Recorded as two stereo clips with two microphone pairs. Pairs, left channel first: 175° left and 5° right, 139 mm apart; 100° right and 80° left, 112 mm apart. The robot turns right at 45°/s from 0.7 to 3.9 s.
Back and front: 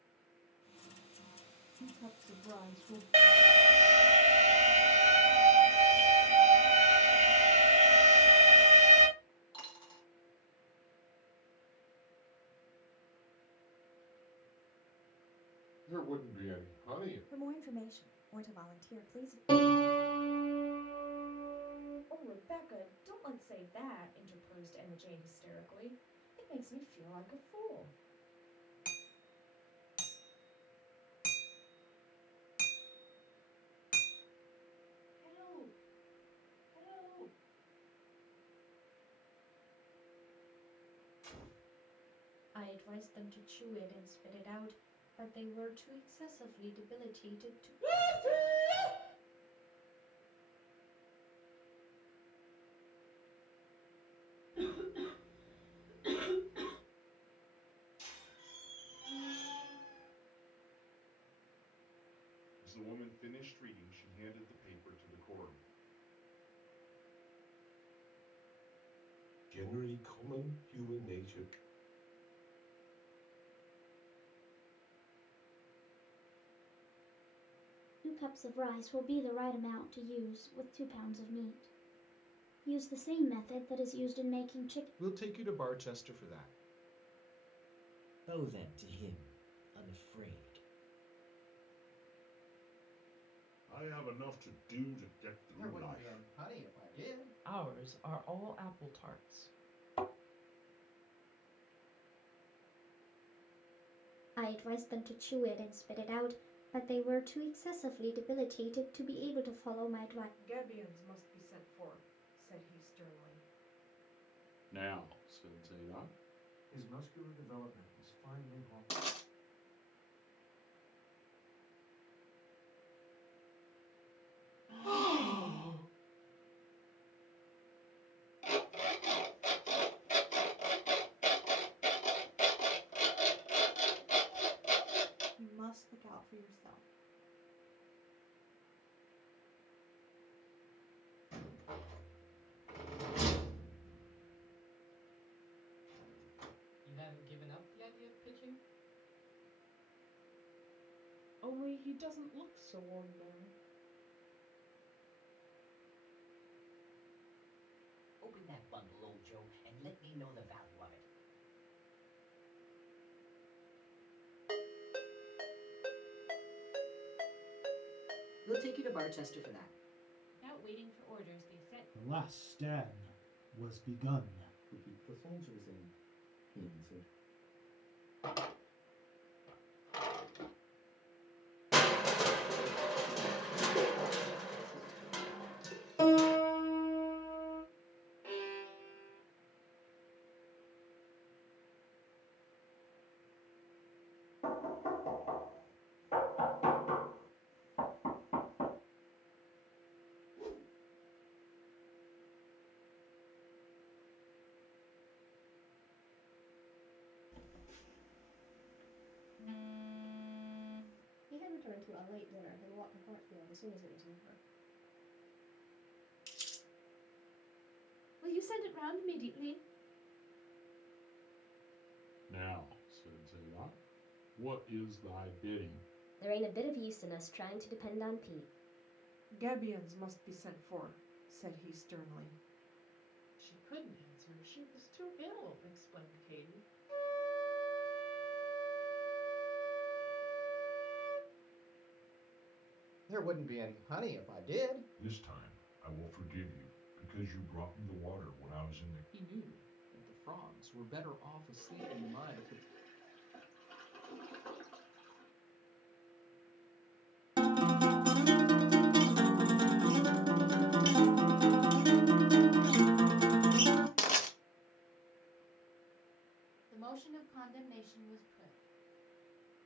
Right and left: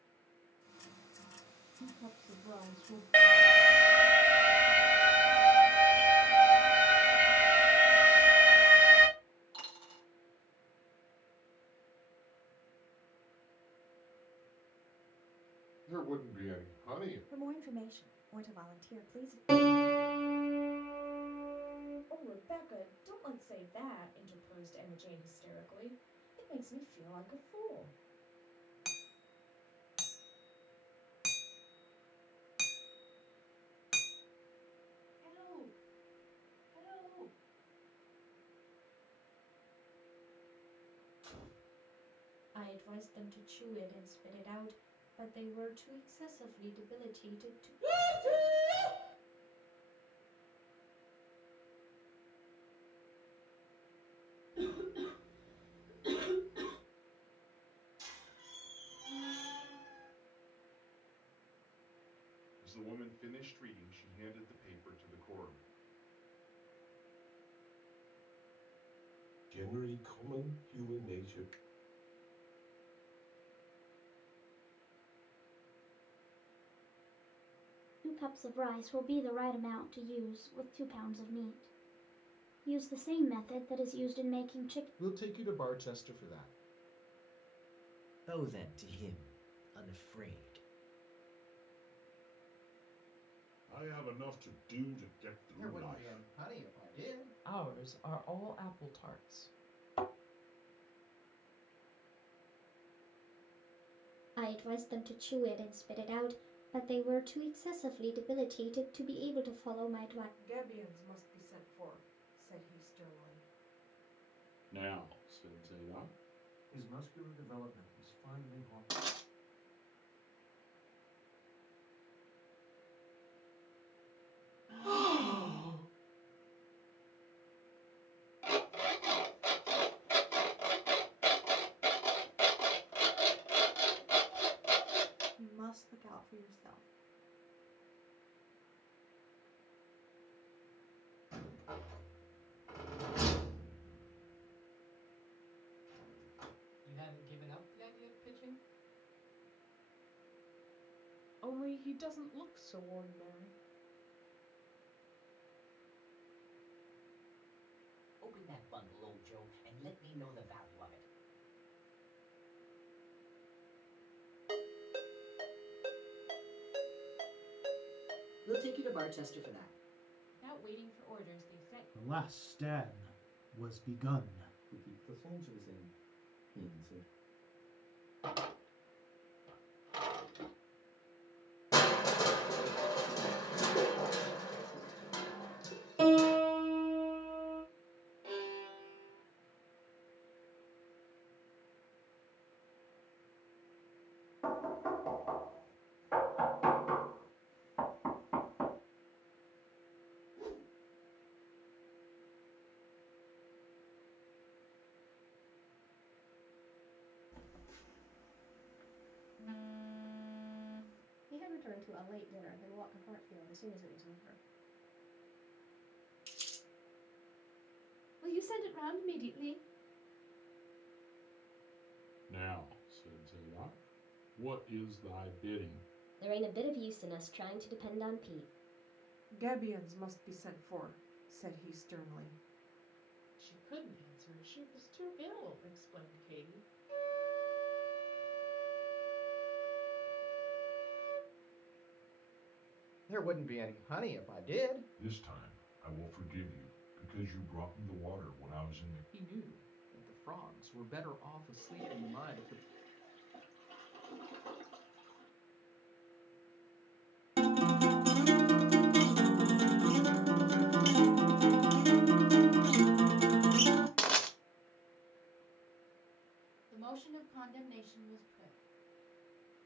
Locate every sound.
1.8 s a woman speaking: 45° left, 0.6 m; by 3.0 s 100° left, 0.6 m
3.1 s an alarm: 30° right, 0.7 m; by 9.1 s 5° left, 0.7 m
9.5 s a dropped coin: 120° left, 1.6 m
15.9 s a man speaking: 175° left, 1.3 m
17.3 s a woman speaking: 130° left, 0.5 m
19.5 s a piano: 160° left, 0.9 m
22.1 s a woman speaking: 150° right, 1.2 m
28.9 s hammering: 170° left, 0.7 m
35.2 s a woman speaking: 145° left, 2.5 m
41.2 s a gunshot: 110° left, 1.7 m
42.5 s a woman speaking: 95° left, 1.8 m
47.8 s a scream: 95° left, 1.7 m
54.5 s a cough: 70° left, 1.0 m
58.0 s a squeak: 135° left, 1.5 m
62.6 s a man speaking: 160° left, 1.4 m
69.5 s a man speaking: 105° left, 2 m
71.5 s a finger snap: 45° left, 0.8 m
78.0 s a woman speaking: 155° left, 1.1 m
85.0 s a man speaking: 95° right, 0.6 m
88.3 s a man speaking: 10° right, 0.6 m
93.7 s a man speaking: 110° left, 1.0 m
95.6 s a man speaking: 125° left, 2 m
97.5 s a woman speaking: 80° right, 0.7 m
100.0 s a thud: 140° right, 1.1 m
104.4 s a woman speaking: 105° left, 0.9 m
110.4 s a woman speaking: 90° left, 1.7 m
114.7 s a man speaking: 85° left, 0.9 m
116.7 s a man speaking: 110° left, 2.5 m
118.9 s crushing: 130° left, 1.5 m
124.7 s a gasp: 135° left, 1.9 m
128.4 s an alarm clock: 170° right, 0.8 m
135.4 s a woman speaking: 45° left, 0.8 m
141.3 s a rattle: 140° left, 1.7 m
146.8 s a man speaking: 130° left, 2.5 m
151.4 s a woman speaking: 15° right, 0.7 m
158.2 s a man speaking: 140° left, 2.5 m
164.5 s a ringtone: 95° left, 1.1 m
168.5 s a man speaking: 85° left, 1.6 m
170.3 s a woman speaking: 155° right, 1.1 m
171.9 s a man speaking: 5° left, 1.3 m
174.7 s a man speaking: 120° left, 0.9 m
178.2 s a drawer: 120° left, 0.7 m
181.7 s crushing: 95° right, 0.7 m
186.0 s a piano: 110° left, 0.8 m
188.2 s a violin: 100° left, 1.7 m
194.4 s knocking: straight behind, 0.6 m
200.4 s a whoosh: 135° left, 1.2 m
207.3 s a phone buzzing: 165° right, 0.7 m
211.3 s a woman speaking: 15° left, 1.4 m
216.3 s crumpling: 105° left, 2 m
218.2 s a woman speaking: 130° right, 0.9 m
222.3 s a man speaking: 55° left, 1.2 m
226.2 s a woman speaking: 110° left, 0.8 m
229.3 s a woman speaking: 40° left, 0.7 m
233.4 s a woman speaking: 105° left, 1.6 m
236.9 s a flute: 135° right, 0.9 m
243.1 s a man speaking: 45° right, 0.6 m
245.0 s a man speaking: 150° left, 2 m
249.1 s a woman speaking: 5° left, 0.5 m
251.6 s a toilet flushing: 95° left, 2 m
257.4 s a guitar: 50° left, 0.5 m
264.0 s crushing: 175° right, 0.7 m
266.7 s a woman speaking: 105° left, 2.0 m